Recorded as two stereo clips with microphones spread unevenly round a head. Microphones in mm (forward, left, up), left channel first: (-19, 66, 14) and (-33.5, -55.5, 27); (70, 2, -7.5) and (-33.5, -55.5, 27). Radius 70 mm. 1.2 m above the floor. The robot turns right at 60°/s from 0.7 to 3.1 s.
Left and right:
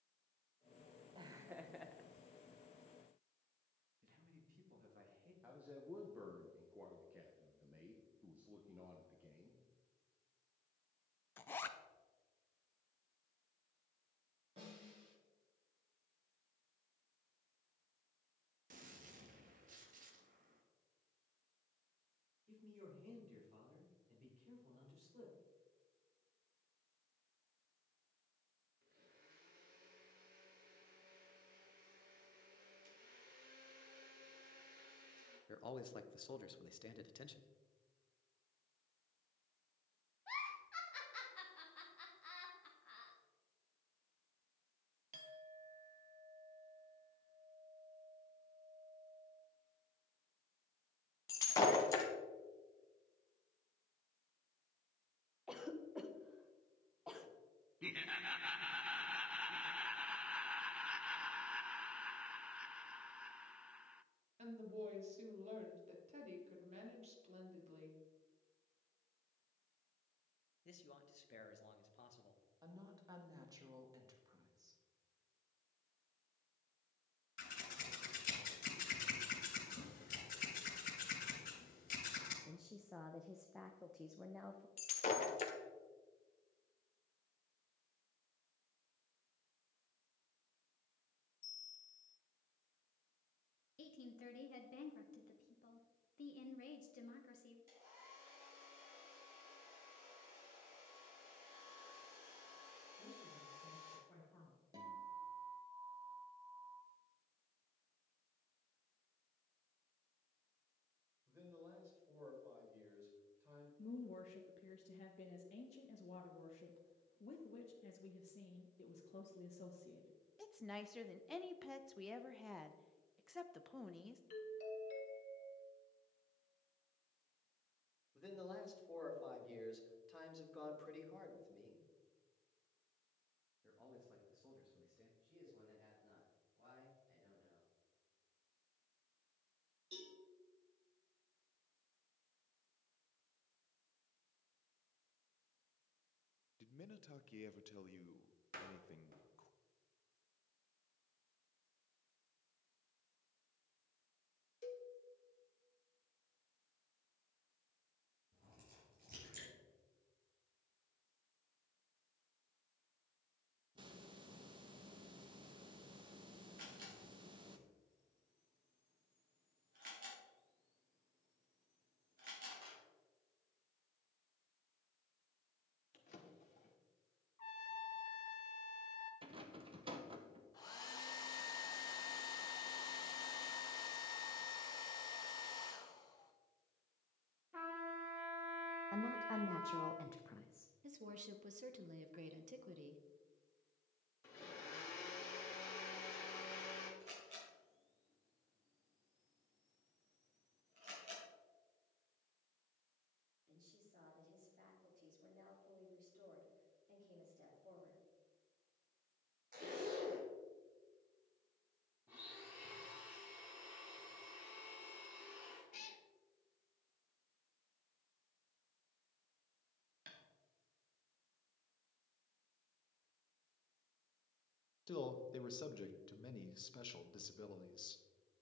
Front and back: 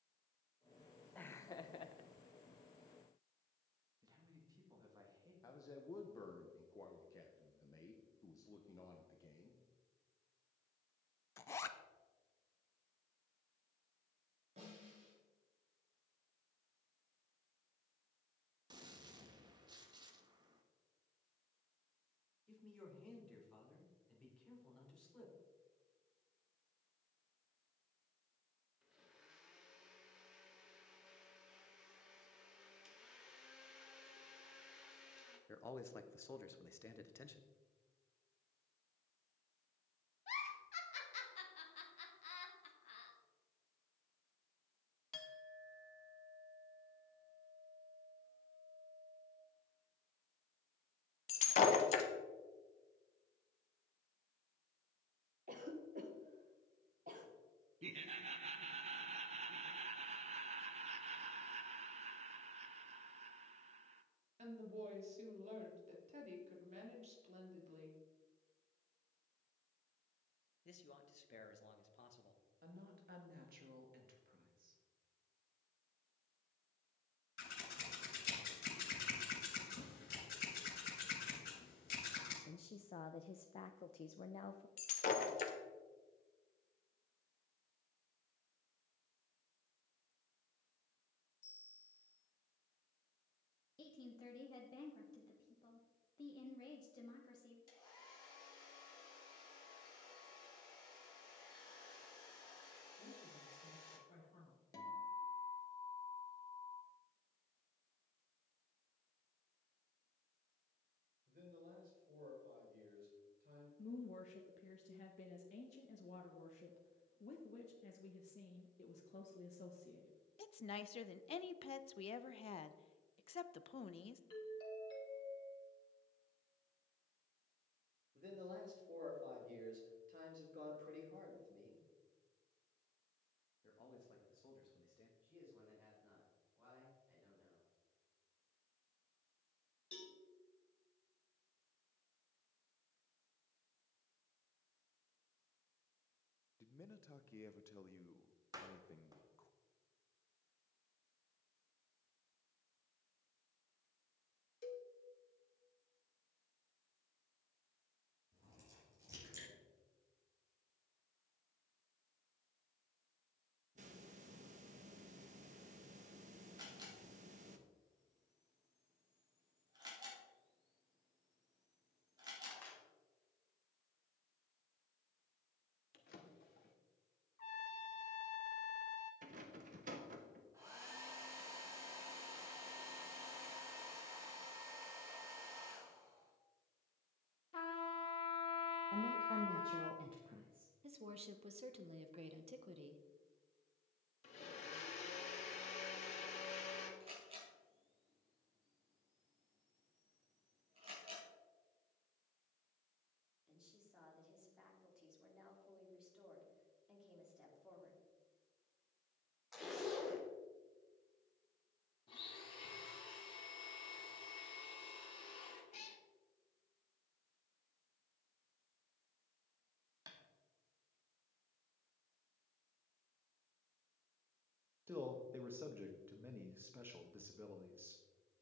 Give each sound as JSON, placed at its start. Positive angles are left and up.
{"t": 1.1, "sound": "laughter", "azimuth_deg": -40, "distance_m": 0.9}
{"t": 4.0, "sound": "a man speaking", "azimuth_deg": -90, "distance_m": 2.0}
{"t": 5.4, "sound": "a man speaking", "azimuth_deg": -15, "distance_m": 1.0}
{"t": 11.4, "sound": "a zipper", "azimuth_deg": 30, "distance_m": 0.5}
{"t": 14.6, "sound": "a snare drum", "azimuth_deg": -130, "distance_m": 5.0}
{"t": 18.7, "sound": "a gunshot", "azimuth_deg": -105, "distance_m": 1.0}
{"t": 22.5, "sound": "a man speaking", "azimuth_deg": -55, "distance_m": 3.5}
{"t": 28.8, "sound": "a blender", "azimuth_deg": -70, "distance_m": 1.7}
{"t": 35.5, "sound": "a man speaking", "azimuth_deg": 70, "distance_m": 0.7}
{"t": 40.3, "sound": "a giggle", "azimuth_deg": 0, "distance_m": 1.5}
{"t": 45.1, "sound": "a clink", "azimuth_deg": -60, "distance_m": 1.2}
{"t": 51.3, "sound": "breaking glass", "azimuth_deg": 20, "distance_m": 1.3}
{"t": 55.5, "sound": "a cough", "azimuth_deg": 175, "distance_m": 1.3}
{"t": 57.8, "sound": "laughter", "azimuth_deg": 180, "distance_m": 0.5}
{"t": 64.4, "sound": "a woman speaking", "azimuth_deg": -125, "distance_m": 2.0}
{"t": 70.7, "sound": "a man speaking", "azimuth_deg": 50, "distance_m": 1.2}
{"t": 72.6, "sound": "a woman speaking", "azimuth_deg": -155, "distance_m": 1.6}
{"t": 77.4, "sound": "scissors", "azimuth_deg": 55, "distance_m": 3.0}
{"t": 82.5, "sound": "a woman speaking", "azimuth_deg": -10, "distance_m": 0.5}
{"t": 84.8, "sound": "breaking glass", "azimuth_deg": 55, "distance_m": 1.1}
{"t": 91.4, "sound": "a bell", "azimuth_deg": 105, "distance_m": 1.4}
{"t": 93.8, "sound": "a woman speaking", "azimuth_deg": 85, "distance_m": 1.0}
{"t": 97.7, "sound": "a hair dryer", "azimuth_deg": -25, "distance_m": 4.0}
{"t": 103.0, "sound": "a man speaking", "azimuth_deg": 10, "distance_m": 2.5}
{"t": 104.7, "sound": "a guitar", "azimuth_deg": -35, "distance_m": 1.6}
{"t": 111.3, "sound": "a man speaking", "azimuth_deg": -165, "distance_m": 4.5}
{"t": 113.8, "sound": "a woman speaking", "azimuth_deg": 50, "distance_m": 1.1}
{"t": 120.4, "sound": "a woman speaking", "azimuth_deg": -10, "distance_m": 0.6}
{"t": 124.3, "sound": "a doorbell", "azimuth_deg": 80, "distance_m": 1.6}
{"t": 128.2, "sound": "a man speaking", "azimuth_deg": 175, "distance_m": 2.5}
{"t": 133.6, "sound": "a man speaking", "azimuth_deg": -10, "distance_m": 1.5}
{"t": 135.2, "sound": "a man speaking", "azimuth_deg": -75, "distance_m": 4.5}
{"t": 139.9, "sound": "a cowbell", "azimuth_deg": -45, "distance_m": 3.0}
{"t": 146.6, "sound": "a man speaking", "azimuth_deg": 90, "distance_m": 0.5}
{"t": 148.5, "sound": "a door slam", "azimuth_deg": -95, "distance_m": 1.4}
{"t": 154.6, "sound": "a cowbell", "azimuth_deg": 55, "distance_m": 1.2}
{"t": 158.3, "sound": "a crack", "azimuth_deg": -90, "distance_m": 4.5}
{"t": 163.8, "sound": "a hiss", "azimuth_deg": -145, "distance_m": 0.8}
{"t": 166.6, "sound": "a camera shutter", "azimuth_deg": -95, "distance_m": 3.5}
{"t": 172.4, "sound": "a camera shutter", "azimuth_deg": -45, "distance_m": 3.0}
{"t": 175.9, "sound": "a drawer", "azimuth_deg": 45, "distance_m": 1.3}
{"t": 177.4, "sound": "a trumpet", "azimuth_deg": 55, "distance_m": 0.7}
{"t": 179.2, "sound": "a rattle", "azimuth_deg": -140, "distance_m": 1.0}
{"t": 180.5, "sound": "a hair dryer", "azimuth_deg": 145, "distance_m": 1.5}
{"t": 187.5, "sound": "a trumpet", "azimuth_deg": -20, "distance_m": 1.1}
{"t": 188.9, "sound": "a woman speaking", "azimuth_deg": 150, "distance_m": 0.7}
{"t": 190.8, "sound": "a woman speaking", "azimuth_deg": -115, "distance_m": 1.0}
{"t": 194.2, "sound": "a blender", "azimuth_deg": 10, "distance_m": 2.5}
{"t": 197.0, "sound": "a camera shutter", "azimuth_deg": -120, "distance_m": 4.5}
{"t": 203.5, "sound": "a woman speaking", "azimuth_deg": -65, "distance_m": 3.5}
{"t": 209.5, "sound": "a zipper", "azimuth_deg": -65, "distance_m": 2.0}
{"t": 212.1, "sound": "a blender", "azimuth_deg": -20, "distance_m": 2.0}
{"t": 215.7, "sound": "a cat meowing", "azimuth_deg": 75, "distance_m": 0.8}
{"t": 220.1, "sound": "tapping", "azimuth_deg": -95, "distance_m": 1.9}
{"t": 224.9, "sound": "a man speaking", "azimuth_deg": 135, "distance_m": 1.0}